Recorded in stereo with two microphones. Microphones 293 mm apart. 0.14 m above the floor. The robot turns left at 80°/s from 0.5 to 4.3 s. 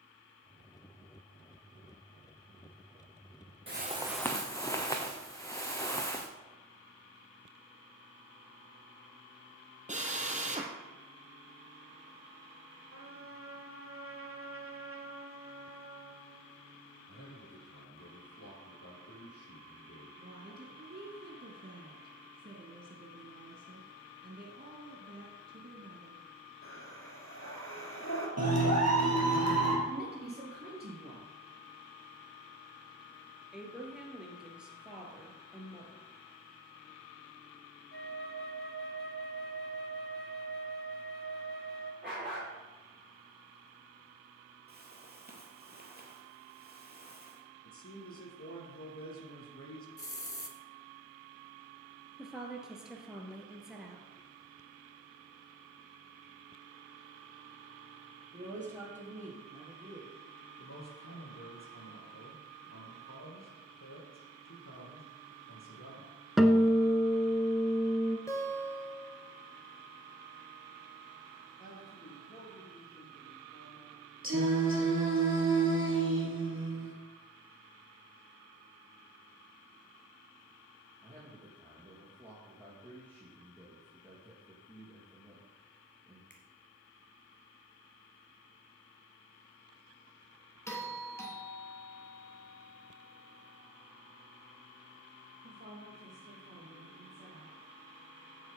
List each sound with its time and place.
3.7 s a whoosh: 140° right, 2.0 m; by 6.3 s 170° left, 2.0 m
9.9 s a drill: 25° right (ahead or behind), 1.9 m
12.9 s a trumpet: 50° right (ahead or behind), 2.5 m
17.1 s a man speaking: 55° left (ahead or behind), 6 m
20.2 s a woman speaking: 35° right (ahead or behind), 1.3 m
26.6 s breathing: 45° left (ahead or behind), 3 m
28.4 s a clap: 60° right (ahead or behind), 3.5 m
29.9 s a woman speaking: 35° right (ahead or behind), 3 m
33.5 s a woman speaking: 5° right (ahead or behind), 3 m
37.9 s a flute: 45° left (ahead or behind), 1.1 m
42.0 s a dog barking: 35° right (ahead or behind), 6 m
44.7 s a whoosh: 35° right (ahead or behind), 3 m
47.6 s a man speaking: 50° left (ahead or behind), 3 m
50.0 s a hiss: 50° left (ahead or behind), 1.6 m
52.2 s a woman speaking: centre (ahead or behind), 2.5 m
58.3 s a woman speaking: 25° right (ahead or behind), 4.5 m
60.6 s a man speaking: 60° left (ahead or behind), 4 m
66.4 s a guitar: centre (ahead or behind), 0.9 m
68.3 s a guitar: 10° left (ahead or behind), 2 m
71.6 s a man speaking: 30° left (ahead or behind), 6 m
74.2 s singing: 45° right (ahead or behind), 3 m
81.0 s a man speaking: 15° right (ahead or behind), 4 m
86.3 s a finger snap: 35° left (ahead or behind), 2.5 m
90.7 s a doorbell: 10° left (ahead or behind), 2.5 m
95.4 s a woman speaking: 40° right (ahead or behind), 4.5 m